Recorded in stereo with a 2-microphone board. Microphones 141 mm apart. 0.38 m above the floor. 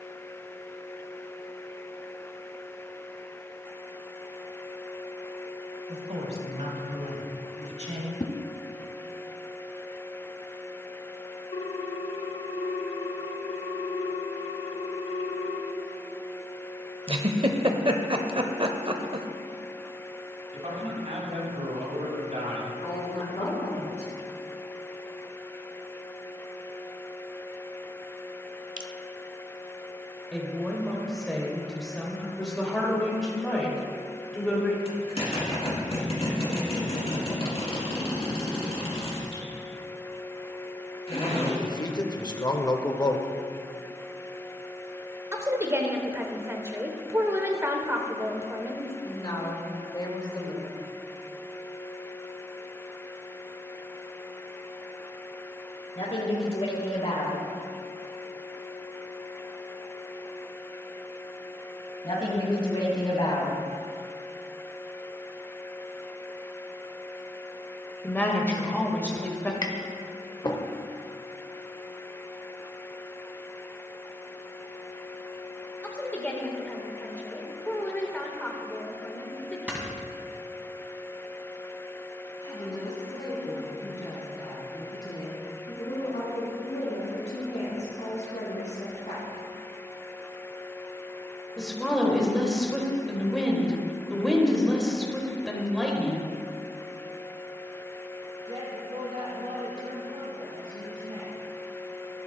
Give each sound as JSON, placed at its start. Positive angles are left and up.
{"t": 5.9, "sound": "a man speaking", "side_deg": -55, "distance_m": 2.5}
{"t": 8.2, "sound": "a whoosh", "side_deg": 30, "distance_m": 0.5}
{"t": 11.5, "sound": "a ringtone", "side_deg": 55, "distance_m": 0.7}
{"t": 17.1, "sound": "a giggle", "side_deg": -45, "distance_m": 0.6}
{"t": 20.5, "sound": "a man speaking", "side_deg": -65, "distance_m": 3.0}
{"t": 22.8, "sound": "a woman speaking", "side_deg": 55, "distance_m": 3.5}
{"t": 28.8, "sound": "dripping", "side_deg": -90, "distance_m": 0.5}
{"t": 30.3, "sound": "a woman speaking", "side_deg": -5, "distance_m": 1.2}
{"t": 32.4, "sound": "a woman speaking", "side_deg": 5, "distance_m": 1.9}
{"t": 34.9, "sound": "a zipper", "side_deg": 50, "distance_m": 3.5}
{"t": 41.6, "sound": "a man speaking", "side_deg": 30, "distance_m": 0.9}
{"t": 45.3, "sound": "a woman speaking", "side_deg": -20, "distance_m": 0.9}
{"t": 49.0, "sound": "a woman speaking", "side_deg": 30, "distance_m": 1.6}
{"t": 56.0, "sound": "a woman speaking", "side_deg": 45, "distance_m": 1.5}
{"t": 62.0, "sound": "a woman speaking", "side_deg": 40, "distance_m": 2.0}
{"t": 68.0, "sound": "a woman speaking", "side_deg": 15, "distance_m": 1.5}
{"t": 69.6, "sound": "tapping", "side_deg": 35, "distance_m": 0.9}
{"t": 75.8, "sound": "a woman speaking", "side_deg": 10, "distance_m": 1.2}
{"t": 79.7, "sound": "snoring", "side_deg": -10, "distance_m": 1.8}
{"t": 82.4, "sound": "a woman speaking", "side_deg": 30, "distance_m": 3.0}
{"t": 85.7, "sound": "a woman speaking", "side_deg": 55, "distance_m": 3.0}
{"t": 91.6, "sound": "a woman speaking", "side_deg": 5, "distance_m": 1.7}
{"t": 98.5, "sound": "a woman speaking", "side_deg": -60, "distance_m": 2.0}